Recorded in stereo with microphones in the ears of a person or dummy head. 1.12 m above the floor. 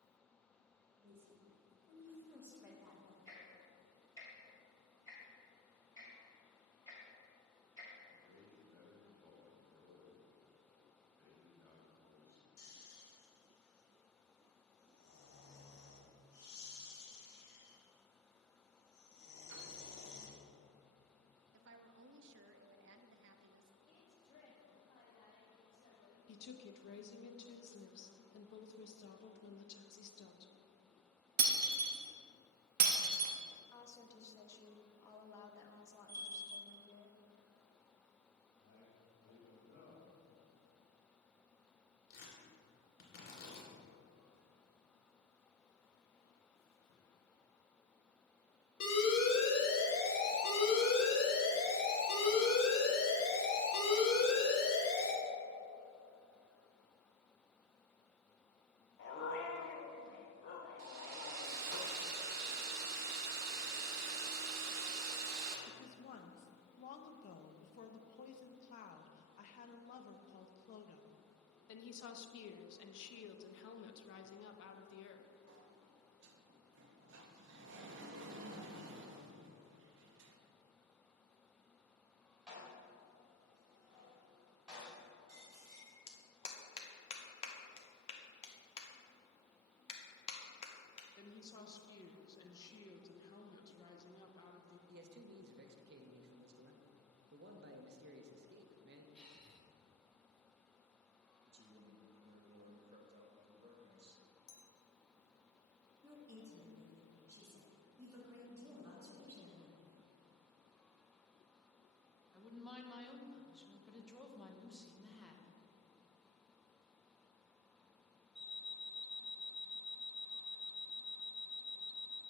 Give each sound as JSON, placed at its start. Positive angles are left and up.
{"t": 1.0, "sound": "a woman speaking", "side_deg": -15, "distance_m": 1.3}
{"t": 3.3, "sound": "ticking", "side_deg": 20, "distance_m": 2.5}
{"t": 8.1, "sound": "a man speaking", "side_deg": 5, "distance_m": 2.0}
{"t": 12.6, "sound": "snoring", "side_deg": 55, "distance_m": 1.3}
{"t": 19.5, "sound": "a piano", "side_deg": -80, "distance_m": 0.9}
{"t": 21.5, "sound": "a woman speaking", "side_deg": -60, "distance_m": 0.6}
{"t": 23.9, "sound": "a woman speaking", "side_deg": 25, "distance_m": 1.1}
{"t": 26.3, "sound": "a woman speaking", "side_deg": 65, "distance_m": 0.9}
{"t": 31.4, "sound": "breaking glass", "side_deg": -55, "distance_m": 0.7}
{"t": 33.7, "sound": "a woman speaking", "side_deg": 20, "distance_m": 0.7}
{"t": 36.1, "sound": "a bell", "side_deg": 15, "distance_m": 1.8}
{"t": 38.6, "sound": "a man speaking", "side_deg": 65, "distance_m": 2.0}
{"t": 42.1, "sound": "tearing paper", "side_deg": 55, "distance_m": 2.5}
{"t": 48.8, "sound": "an alarm", "side_deg": 55, "distance_m": 1.4}
{"t": 59.0, "sound": "a dog barking", "side_deg": 60, "distance_m": 1.3}
{"t": 60.8, "sound": "a hair dryer", "side_deg": -50, "distance_m": 0.9}
{"t": 65.7, "sound": "a woman speaking", "side_deg": 45, "distance_m": 0.6}
{"t": 71.7, "sound": "a woman speaking", "side_deg": 70, "distance_m": 0.7}
{"t": 75.5, "sound": "a sliding door", "side_deg": -70, "distance_m": 0.6}
{"t": 82.5, "sound": "dishes clattering", "side_deg": 0, "distance_m": 3.0}
{"t": 86.1, "sound": "a clap", "side_deg": 30, "distance_m": 0.7}
{"t": 91.2, "sound": "a woman speaking", "side_deg": 25, "distance_m": 0.9}
{"t": 94.9, "sound": "a man speaking", "side_deg": -55, "distance_m": 0.6}
{"t": 99.2, "sound": "breathing", "side_deg": 5, "distance_m": 1.0}
{"t": 101.5, "sound": "a man speaking", "side_deg": -35, "distance_m": 0.8}
{"t": 104.5, "sound": "a clink", "side_deg": 80, "distance_m": 1.7}
{"t": 106.0, "sound": "a woman speaking", "side_deg": -10, "distance_m": 2.5}
{"t": 112.3, "sound": "a woman speaking", "side_deg": 0, "distance_m": 0.8}
{"t": 118.3, "sound": "an alarm clock", "side_deg": 30, "distance_m": 0.9}